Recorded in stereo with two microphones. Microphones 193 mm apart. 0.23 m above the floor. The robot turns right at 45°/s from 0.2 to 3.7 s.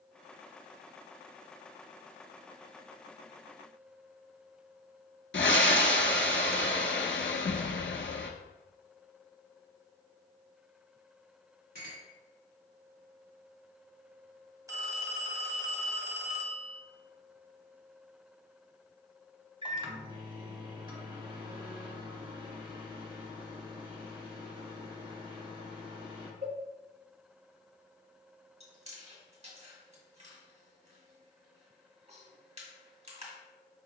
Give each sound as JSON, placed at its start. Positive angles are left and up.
{"t": 5.3, "sound": "breathing", "side_deg": 85, "distance_m": 0.6}
{"t": 11.8, "sound": "a clink", "side_deg": -55, "distance_m": 1.6}
{"t": 14.7, "sound": "a phone ringing", "side_deg": -15, "distance_m": 1.0}
{"t": 19.6, "sound": "a microwave", "side_deg": -25, "distance_m": 0.9}
{"t": 26.4, "sound": "a cowbell", "side_deg": -45, "distance_m": 0.8}
{"t": 28.6, "sound": "chewing", "side_deg": -35, "distance_m": 1.5}